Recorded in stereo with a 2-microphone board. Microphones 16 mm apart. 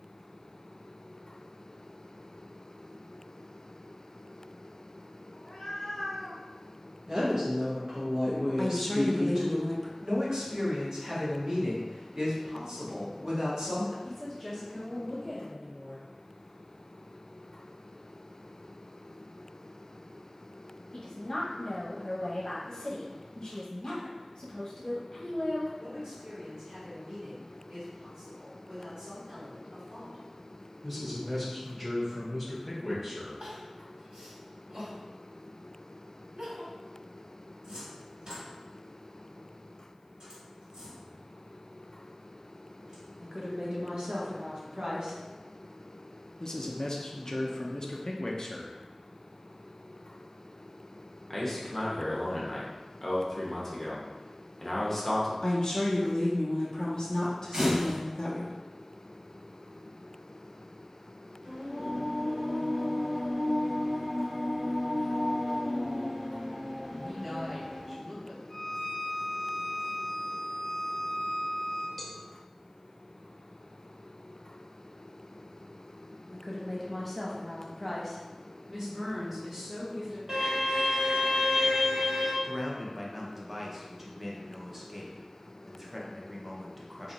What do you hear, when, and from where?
5.3 s a cat meowing: 65° left (ahead or behind), 0.8 m; by 6.4 s 10° left (ahead or behind), 0.6 m
7.1 s a woman speaking: 45° right (ahead or behind), 1.1 m
8.6 s a woman speaking: 10° left (ahead or behind), 0.5 m
10.0 s a man speaking: 50° right (ahead or behind), 1.2 m
14.1 s a woman speaking: 10° left (ahead or behind), 0.6 m
20.9 s a woman speaking: 45° left (ahead or behind), 1.2 m
25.8 s a man speaking: 70° right (ahead or behind), 2.0 m
30.8 s a man speaking: 10° right (ahead or behind), 0.9 m
33.4 s crying: 50° right (ahead or behind), 1.9 m
37.6 s a cupboard door: 75° right (ahead or behind), 1.8 m
43.2 s a woman speaking: 70° right (ahead or behind), 1.1 m
46.4 s a man speaking: 40° left (ahead or behind), 0.5 m
51.3 s a man speaking: 15° left (ahead or behind), 0.8 m
55.4 s a woman speaking: 45° left (ahead or behind), 0.5 m
57.5 s a camera shutter: 60° right (ahead or behind), 1.3 m
61.4 s singing: 80° right, 1.9 m
66.9 s a woman speaking: 10° right (ahead or behind), 1.0 m
68.5 s a violin: 10° left (ahead or behind), 1.0 m
72.0 s a cowbell: 10° left (ahead or behind), 0.5 m
76.3 s a woman speaking: 5° left (ahead or behind), 0.9 m
78.7 s a woman speaking: 20° right (ahead or behind), 1.0 m
80.3 s a violin: 50° right (ahead or behind), 1.0 m
82.4 s a man speaking: 10° right (ahead or behind), 0.7 m